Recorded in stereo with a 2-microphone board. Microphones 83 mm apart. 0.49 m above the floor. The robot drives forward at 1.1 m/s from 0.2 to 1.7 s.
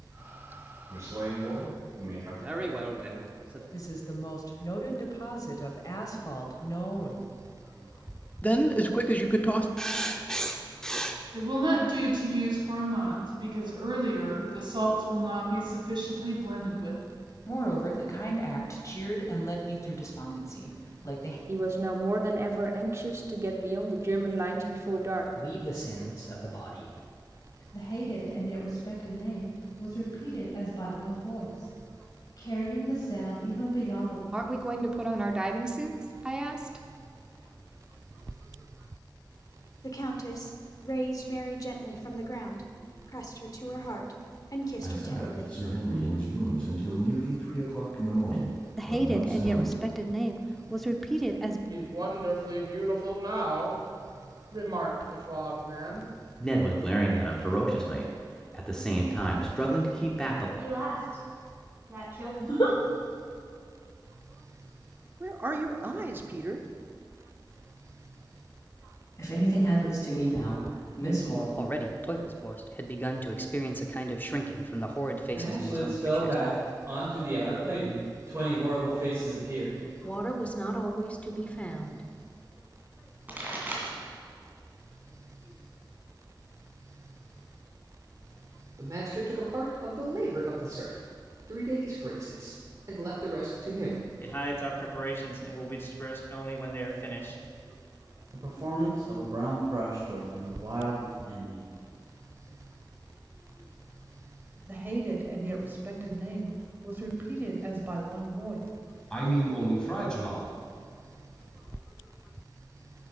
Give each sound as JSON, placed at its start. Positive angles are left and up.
{"t": 0.9, "sound": "a man speaking", "side_deg": -45, "distance_m": 2.0}
{"t": 2.4, "sound": "a man speaking", "side_deg": -15, "distance_m": 1.3}
{"t": 3.7, "sound": "a woman speaking", "side_deg": 50, "distance_m": 1.8}
{"t": 8.4, "sound": "a man speaking", "side_deg": 20, "distance_m": 0.7}
{"t": 9.8, "sound": "writing", "side_deg": 5, "distance_m": 0.7}
{"t": 11.3, "sound": "a woman speaking", "side_deg": -75, "distance_m": 3.5}
{"t": 17.4, "sound": "a woman speaking", "side_deg": 40, "distance_m": 2.5}
{"t": 21.5, "sound": "a woman speaking", "side_deg": -35, "distance_m": 1.1}
{"t": 25.4, "sound": "a man speaking", "side_deg": 40, "distance_m": 1.4}
{"t": 27.7, "sound": "a woman speaking", "side_deg": 55, "distance_m": 2.5}
{"t": 34.3, "sound": "a woman speaking", "side_deg": -10, "distance_m": 0.9}
{"t": 39.8, "sound": "a woman speaking", "side_deg": 45, "distance_m": 1.1}
{"t": 44.8, "sound": "a man speaking", "side_deg": 15, "distance_m": 3.0}
{"t": 48.8, "sound": "a woman speaking", "side_deg": 0, "distance_m": 0.7}
{"t": 51.7, "sound": "a woman speaking", "side_deg": -55, "distance_m": 2.5}
{"t": 56.4, "sound": "a man speaking", "side_deg": 10, "distance_m": 1.2}
{"t": 60.6, "sound": "a woman speaking", "side_deg": -25, "distance_m": 4.5}
{"t": 62.4, "sound": "a giggle", "side_deg": 60, "distance_m": 3.0}
{"t": 65.2, "sound": "a man speaking", "side_deg": -25, "distance_m": 0.9}
{"t": 69.2, "sound": "a man speaking", "side_deg": 35, "distance_m": 4.0}
{"t": 71.6, "sound": "a man speaking", "side_deg": 25, "distance_m": 0.9}
{"t": 75.3, "sound": "a man speaking", "side_deg": -35, "distance_m": 2.5}
{"t": 80.0, "sound": "a woman speaking", "side_deg": 15, "distance_m": 1.2}
{"t": 83.3, "sound": "a pop", "side_deg": -20, "distance_m": 2.5}
{"t": 88.8, "sound": "a man speaking", "side_deg": -45, "distance_m": 1.5}
{"t": 94.2, "sound": "a man speaking", "side_deg": 30, "distance_m": 1.5}
{"t": 98.3, "sound": "a man speaking", "side_deg": -50, "distance_m": 1.8}
{"t": 104.7, "sound": "a woman speaking", "side_deg": -25, "distance_m": 2.0}
{"t": 109.1, "sound": "a man speaking", "side_deg": 10, "distance_m": 3.5}